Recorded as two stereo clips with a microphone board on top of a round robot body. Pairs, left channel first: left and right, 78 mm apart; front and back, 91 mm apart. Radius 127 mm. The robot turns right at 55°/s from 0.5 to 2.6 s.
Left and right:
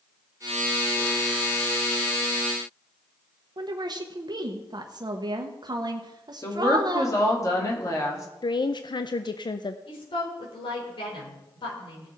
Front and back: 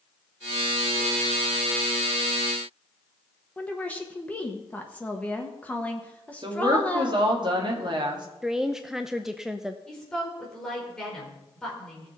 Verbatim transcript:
Wonder where she can be, thought Sylvia, calling The work was Estralla. all done at last. Strange contradictions of He spoke with light venom, buttoning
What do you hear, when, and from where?
3.6 s a woman speaking: 75° right, 1.4 m
6.4 s a woman speaking: 140° left, 2.5 m
8.4 s a woman speaking: 95° left, 0.7 m
9.9 s a woman speaking: 85° left, 5 m